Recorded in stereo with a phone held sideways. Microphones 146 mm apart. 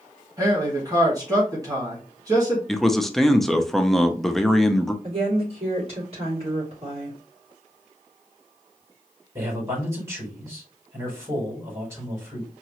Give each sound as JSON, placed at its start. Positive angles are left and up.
{"t": 0.4, "sound": "a man speaking", "side_deg": -25, "distance_m": 1.9}
{"t": 2.7, "sound": "a man speaking", "side_deg": 5, "distance_m": 0.6}
{"t": 5.0, "sound": "a woman speaking", "side_deg": -45, "distance_m": 3.0}
{"t": 9.3, "sound": "a man speaking", "side_deg": -20, "distance_m": 3.5}